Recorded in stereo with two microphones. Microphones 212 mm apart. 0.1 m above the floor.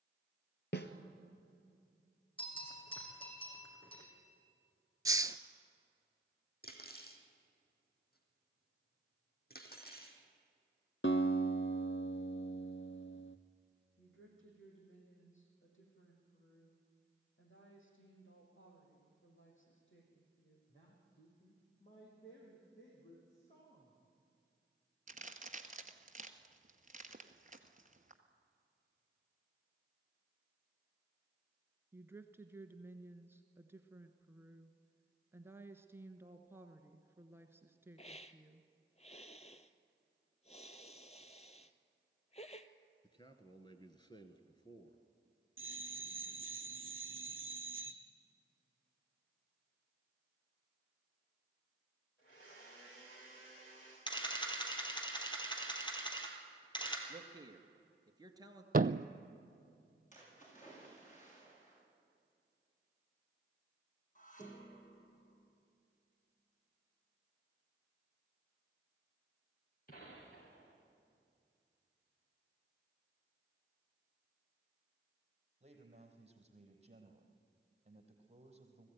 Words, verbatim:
You drifted your dominions a different road, and I esteemed all poverty for life's estate with you. Now, Susan, my very favorite song. You drifted your dominions a different Peru, and I esteemed all poverty for life's estate with you. The capital may be the same as before. Look here, if you're telling... Later, Matthews was made a general, and at the close of the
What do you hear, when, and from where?
0.7 s a snare drum: 55° left (ahead or behind), 1.3 m
2.4 s a bell: 25° left (ahead or behind), 5 m
5.0 s a hiss: 15° right (ahead or behind), 0.6 m
6.6 s cutlery clinking: 45° left (ahead or behind), 2.5 m
11.0 s a guitar: 65° left (ahead or behind), 1.0 m
14.0 s a woman speaking: 70° left (ahead or behind), 5 m
20.7 s a man speaking: 35° left (ahead or behind), 5.5 m
25.1 s a crack: 40° right (ahead or behind), 1.2 m
31.9 s a woman speaking: 10° right (ahead or behind), 1.1 m
38.0 s a hiss: 30° left (ahead or behind), 0.9 m
43.0 s a man speaking: 20° left (ahead or behind), 1.3 m
45.6 s a bell: 70° right (ahead or behind), 1.2 m
52.2 s a blender: 50° left (ahead or behind), 10 m
54.1 s a camera shutter: 20° left (ahead or behind), 3 m
57.1 s a man speaking: 20° right (ahead or behind), 1.6 m
58.7 s a thud: 45° right (ahead or behind), 0.5 m
60.1 s a splash: 35° left (ahead or behind), 9 m
64.2 s dishes clattering: 40° left (ahead or behind), 3.5 m
69.9 s a gunshot: 45° left (ahead or behind), 6.5 m
75.6 s a man speaking: 30° right (ahead or behind), 3.5 m